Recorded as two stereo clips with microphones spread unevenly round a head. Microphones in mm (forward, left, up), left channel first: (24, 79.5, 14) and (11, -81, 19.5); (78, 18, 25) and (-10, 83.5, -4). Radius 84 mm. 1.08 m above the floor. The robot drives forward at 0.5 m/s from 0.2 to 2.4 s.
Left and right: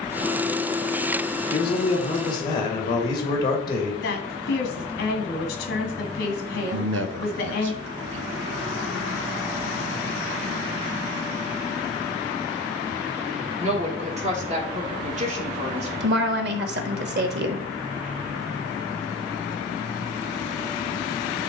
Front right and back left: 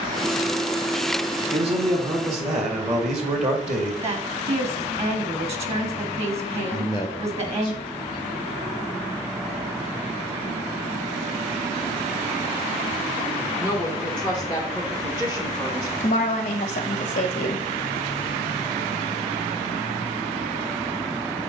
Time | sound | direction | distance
1.5 | a man speaking | 140° left | 1.3 m
4.0 | a woman speaking | 120° left | 1.5 m
6.7 | a man speaking | 110° right | 0.9 m
13.6 | a woman speaking | 145° right | 1.4 m
16.0 | a woman speaking | 75° right | 0.9 m